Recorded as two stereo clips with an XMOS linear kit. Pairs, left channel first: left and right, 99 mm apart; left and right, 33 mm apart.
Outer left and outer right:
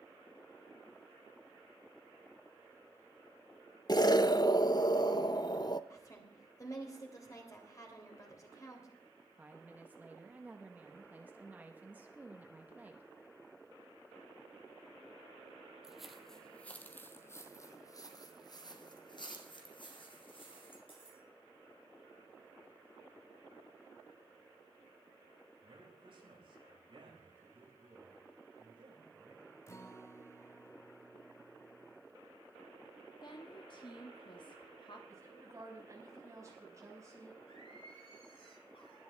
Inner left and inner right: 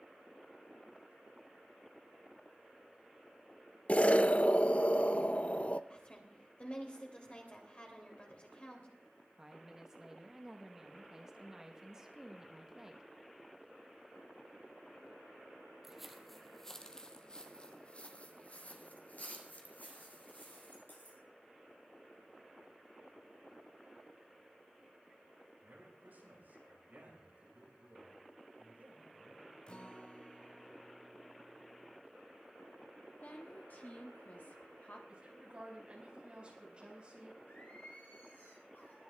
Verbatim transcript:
Catherine, the many sleepless nights I've had on your brother's account. Five minutes later, another man placed a knife and spoon at my plate. Tea and crisp, hot with garden, anything else for Johnson?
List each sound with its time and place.
3.9 s an explosion: 45° left (ahead or behind), 0.5 m
5.9 s a woman speaking: 35° left (ahead or behind), 3 m
9.4 s a woman speaking: 20° right (ahead or behind), 0.9 m
15.8 s footsteps: 5° right (ahead or behind), 1.3 m; by 20.8 s 60° left (ahead or behind), 3 m
20.9 s cutlery clinking: 65° left (ahead or behind), 3.5 m
25.6 s a man speaking: 65° right (ahead or behind), 4.5 m
29.7 s a guitar: 30° left (ahead or behind), 1.1 m
33.2 s a woman speaking: 55° left (ahead or behind), 1.1 m
35.1 s a woman speaking: 35° right (ahead or behind), 5 m
37.5 s singing: 75° left (ahead or behind), 7.5 m